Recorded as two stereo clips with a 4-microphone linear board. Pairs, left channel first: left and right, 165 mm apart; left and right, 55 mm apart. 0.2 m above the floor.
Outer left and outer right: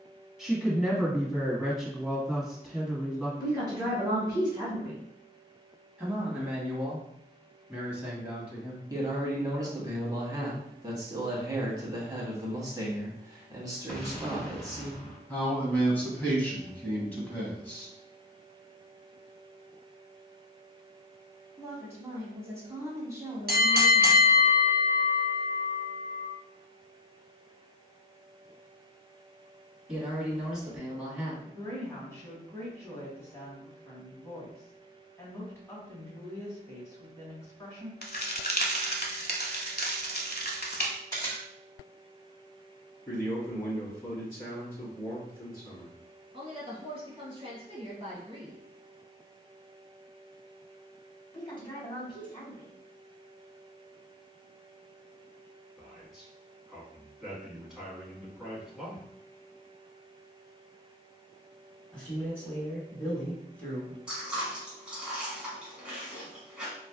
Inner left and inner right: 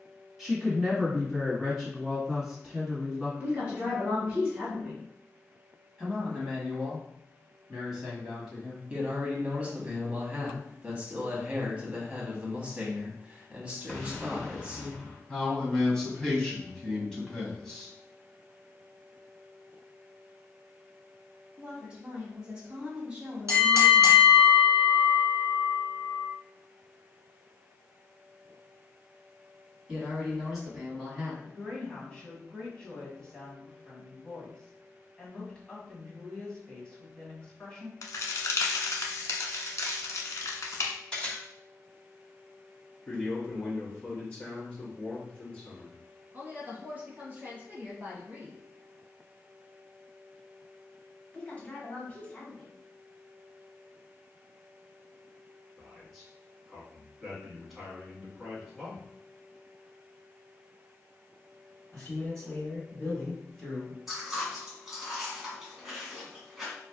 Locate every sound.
0.4 s a woman speaking: centre (ahead or behind), 1.5 m
3.4 s a woman speaking: 25° right (ahead or behind), 1.2 m
6.0 s a man speaking: 5° right (ahead or behind), 1.5 m
8.9 s a man speaking: 20° right (ahead or behind), 1.0 m
13.9 s an explosion: 10° left (ahead or behind), 1.4 m
15.3 s a man speaking: 10° left (ahead or behind), 1.1 m
21.6 s a woman speaking: 15° right (ahead or behind), 1.0 m
23.5 s a bell: 60° right (ahead or behind), 0.6 m
29.9 s a man speaking: 5° right (ahead or behind), 1.7 m
31.4 s a woman speaking: 15° left (ahead or behind), 1.4 m
38.0 s a crack: 65° left (ahead or behind), 0.7 m
41.1 s a camera shutter: 20° left (ahead or behind), 1.6 m
43.1 s a man speaking: 20° left (ahead or behind), 1.0 m
46.3 s a woman speaking: 35° right (ahead or behind), 1.5 m
51.3 s a woman speaking: 30° left (ahead or behind), 1.2 m
55.8 s a man speaking: centre (ahead or behind), 1.7 m
61.9 s a man speaking: 10° left (ahead or behind), 1.7 m
64.1 s chewing: 5° right (ahead or behind), 1.4 m